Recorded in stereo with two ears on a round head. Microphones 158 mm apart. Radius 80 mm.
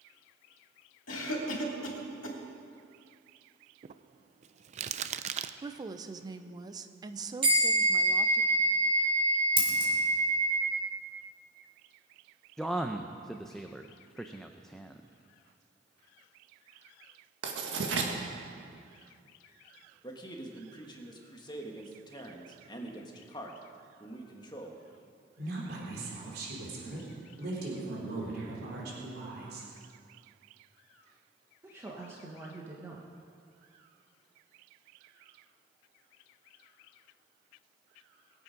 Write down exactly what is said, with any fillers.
Whiffleus his name was, and so sings my lofty... John, said the sailor, stretching out his hand. Rakid has been preaching this crusade against the Terrans and against Jakart, whom we control. Not by myself, she whispered, lifting for a moment her large blue eyes. I shall ask him why he did not.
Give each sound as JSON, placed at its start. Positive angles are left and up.
{"t": 1.1, "sound": "a cough", "side_deg": 80, "distance_m": 3.0}
{"t": 3.8, "sound": "crumpling", "side_deg": -40, "distance_m": 0.5}
{"t": 5.6, "sound": "a woman speaking", "side_deg": -20, "distance_m": 0.8}
{"t": 7.4, "sound": "a bell", "side_deg": -30, "distance_m": 4.5}
{"t": 9.6, "sound": "scissors", "side_deg": -30, "distance_m": 3.0}
{"t": 12.6, "sound": "a man speaking", "side_deg": 5, "distance_m": 0.6}
{"t": 17.4, "sound": "writing", "side_deg": -75, "distance_m": 1.7}
{"t": 20.0, "sound": "a man speaking", "side_deg": 25, "distance_m": 1.6}
{"t": 25.4, "sound": "a woman speaking", "side_deg": -55, "distance_m": 4.0}
{"t": 31.6, "sound": "a woman speaking", "side_deg": -15, "distance_m": 1.2}